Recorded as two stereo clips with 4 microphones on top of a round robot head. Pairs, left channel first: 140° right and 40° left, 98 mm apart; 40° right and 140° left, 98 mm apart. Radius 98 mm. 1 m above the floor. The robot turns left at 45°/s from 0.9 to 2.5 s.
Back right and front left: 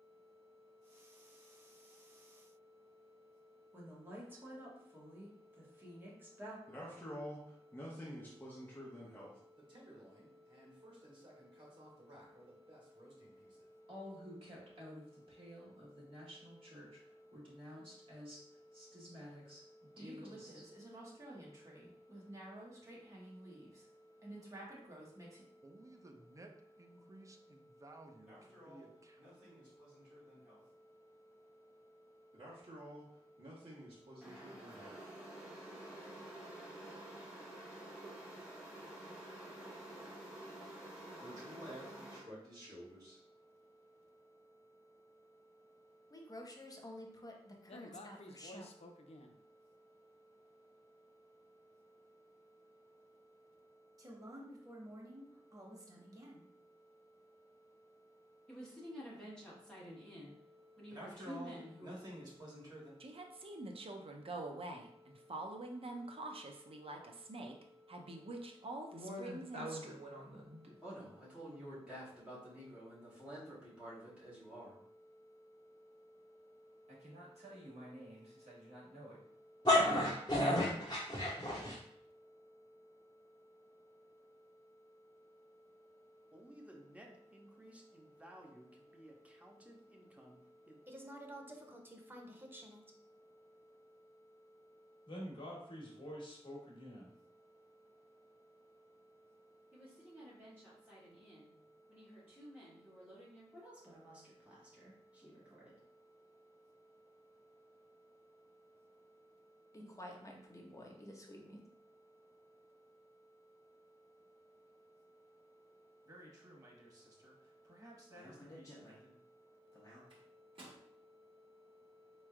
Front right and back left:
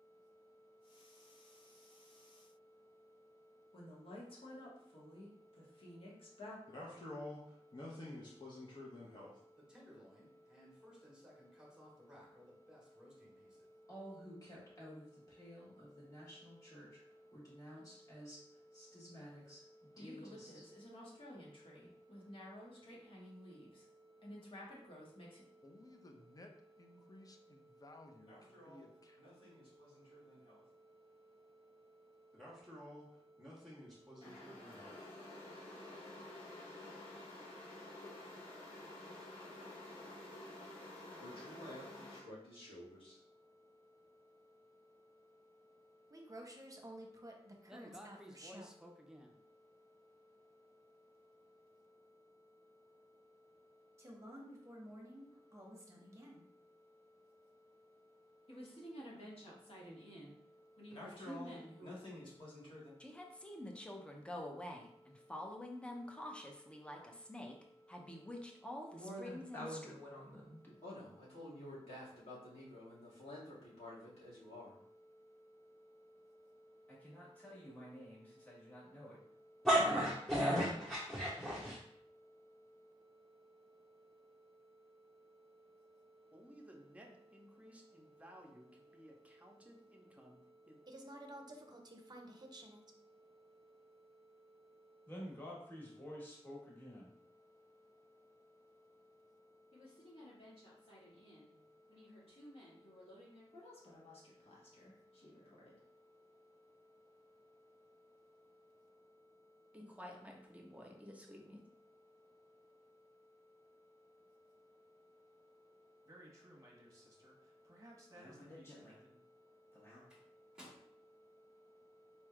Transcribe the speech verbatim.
When the lights went up fully, the Phoenix back. But after all, nothing is pleasanter than health. The tenderloin and first and second cuts off the rack are the best roasting pieces. All who kept out of the pale of the national church were denounced as schismatics. Eucalyptus is an Australian tree with narrow, straight-hanging leaves, and its rapid growth makes it only the net increase in value. After all, nothing is pleasanter than health. But after all, nothing is pleasanter than health. Bertrand shrugged his shoulders. We grocers only put the curds out for show. Spoke again. Till long before morning, all was done again. He was sitting on a bench outside an inn when he heard two men who... nothing is pleasanter than... She had seen the children go away, and following them cautiously like a snake, had bewitched all the More springs and... More than thousand went on them. Oh no, I told him you were daft about the Negro and the philanthropy part of it, as you are. I cannot tell you my name, since I do not know it. Only the net increase in value can be accounted income in... It is not at all difficult to find a hitch in it. Then Godfrey's voice spoke again. He was sitting on a bench outside an inn when he heard two men who were loading their... What else but a mustard plaster? She retorted. Be quiet, my pretty boy. Eat a sweetmeat. Very true, my dear sister. Perhaps that is the nature of the lamp.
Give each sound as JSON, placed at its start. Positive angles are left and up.
{"t": 3.7, "sound": "a woman speaking", "azimuth_deg": -30, "distance_m": 1.4}
{"t": 6.7, "sound": "a man speaking", "azimuth_deg": -75, "distance_m": 0.8}
{"t": 9.6, "sound": "a man speaking", "azimuth_deg": 60, "distance_m": 1.5}
{"t": 13.9, "sound": "a woman speaking", "azimuth_deg": 15, "distance_m": 1.8}
{"t": 20.0, "sound": "a woman speaking", "azimuth_deg": -15, "distance_m": 1.3}
{"t": 25.6, "sound": "a man speaking", "azimuth_deg": -5, "distance_m": 0.5}
{"t": 28.2, "sound": "a man speaking", "azimuth_deg": -40, "distance_m": 2.0}
{"t": 32.3, "sound": "a man speaking", "azimuth_deg": 50, "distance_m": 1.2}
{"t": 34.2, "sound": "boiling", "azimuth_deg": -40, "distance_m": 1.4}
{"t": 41.2, "sound": "a man speaking", "azimuth_deg": -10, "distance_m": 2.0}
{"t": 46.1, "sound": "a woman speaking", "azimuth_deg": -175, "distance_m": 0.8}
{"t": 47.7, "sound": "a man speaking", "azimuth_deg": -135, "distance_m": 0.5}
{"t": 54.0, "sound": "a woman speaking", "azimuth_deg": 90, "distance_m": 1.1}
{"t": 58.5, "sound": "a woman speaking", "azimuth_deg": -60, "distance_m": 1.3}
{"t": 60.9, "sound": "a man speaking", "azimuth_deg": -10, "distance_m": 1.5}
{"t": 63.0, "sound": "a woman speaking", "azimuth_deg": 40, "distance_m": 0.6}
{"t": 68.9, "sound": "a woman speaking", "azimuth_deg": 35, "distance_m": 1.1}
{"t": 70.8, "sound": "a man speaking", "azimuth_deg": -40, "distance_m": 2.0}
{"t": 76.9, "sound": "a man speaking", "azimuth_deg": 40, "distance_m": 1.5}
{"t": 79.7, "sound": "a dog barking", "azimuth_deg": -125, "distance_m": 0.6}
{"t": 86.3, "sound": "a man speaking", "azimuth_deg": 90, "distance_m": 0.7}
{"t": 90.9, "sound": "a woman speaking", "azimuth_deg": 105, "distance_m": 0.6}
{"t": 95.1, "sound": "a man speaking", "azimuth_deg": -105, "distance_m": 1.2}
{"t": 99.7, "sound": "a woman speaking", "azimuth_deg": -35, "distance_m": 2.0}
{"t": 103.5, "sound": "a woman speaking", "azimuth_deg": -40, "distance_m": 1.1}
{"t": 109.7, "sound": "a woman speaking", "azimuth_deg": -155, "distance_m": 0.9}
{"t": 116.0, "sound": "a man speaking", "azimuth_deg": 90, "distance_m": 1.1}
{"t": 118.1, "sound": "a man speaking", "azimuth_deg": -95, "distance_m": 0.9}
{"t": 120.1, "sound": "a microwave", "azimuth_deg": 65, "distance_m": 1.3}